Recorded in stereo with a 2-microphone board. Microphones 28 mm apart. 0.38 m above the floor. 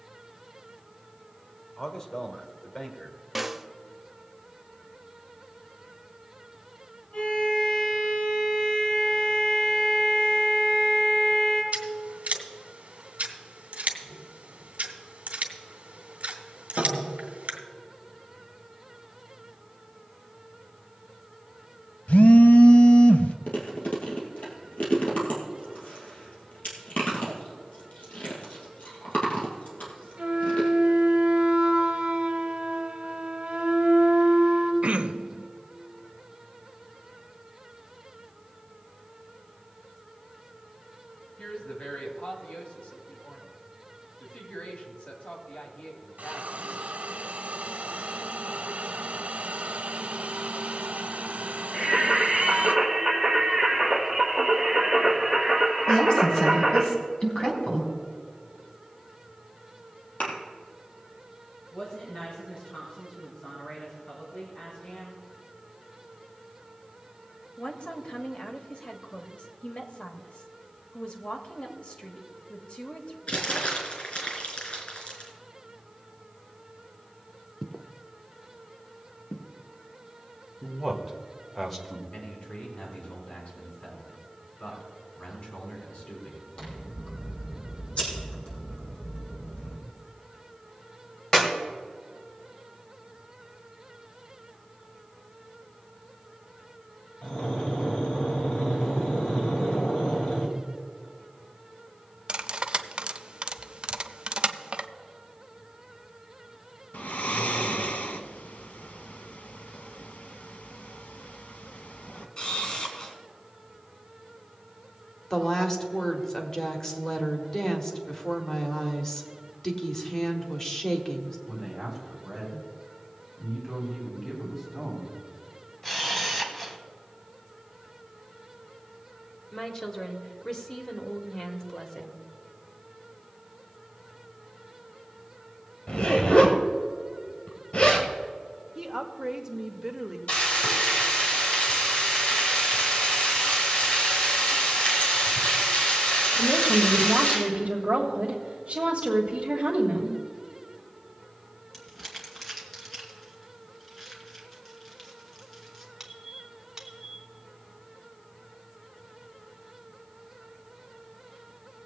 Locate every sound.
1.8 s a man speaking: 30° left (ahead or behind), 1.4 m
3.4 s a snare drum: centre (ahead or behind), 0.6 m
7.1 s a violin: 75° left (ahead or behind), 5 m
11.7 s scissors: 60° right (ahead or behind), 1.7 m
16.8 s knocking: 80° left, 4 m
22.1 s a phone buzzing: 75° left (ahead or behind), 0.6 m
23.5 s chewing: 65° left (ahead or behind), 2.5 m
30.2 s a flute: 45° right (ahead or behind), 1.9 m
34.8 s throat clearing: 45° right (ahead or behind), 0.6 m
41.4 s a woman speaking: 65° left (ahead or behind), 2 m
46.2 s a hiss: 75° right (ahead or behind), 1.7 m
51.7 s singing: 5° left (ahead or behind), 2.5 m
55.9 s a woman speaking: 40° left (ahead or behind), 3 m
60.2 s a thud: 90° left, 3 m
61.7 s a woman speaking: 45° left (ahead or behind), 3 m
67.6 s a woman speaking: 50° left (ahead or behind), 1.3 m
73.3 s crumpling: 55° left (ahead or behind), 3.5 m
77.6 s footsteps: 5° left (ahead or behind), 0.7 m; by 79.5 s 75° left (ahead or behind), 1.9 m
80.6 s a man speaking: 10° left (ahead or behind), 1.5 m
82.1 s a man speaking: 65° left (ahead or behind), 3.5 m
86.6 s scissors: 45° left (ahead or behind), 4.5 m
91.3 s a clap: 25° left (ahead or behind), 1.9 m
97.2 s breathing: 60° left (ahead or behind), 3 m
102.3 s cutlery clinking: 35° right (ahead or behind), 0.5 m
106.9 s snoring: 80° left, 0.9 m
112.4 s a camera shutter: 40° left (ahead or behind), 1.9 m
115.3 s a woman speaking: 25° left (ahead or behind), 1.4 m
121.5 s a man speaking: centre (ahead or behind), 3 m
125.8 s a camera shutter: 10° left (ahead or behind), 1.2 m
129.5 s a woman speaking: 30° left (ahead or behind), 1.3 m
135.9 s a zipper: 55° left (ahead or behind), 2 m
138.8 s a woman speaking: 15° right (ahead or behind), 1.0 m
140.3 s frying: 70° left (ahead or behind), 4.5 m
146.4 s a woman speaking: 40° right (ahead or behind), 1.3 m
151.7 s crumpling: 10° left (ahead or behind), 2 m
156.0 s a squeak: 10° right (ahead or behind), 1.8 m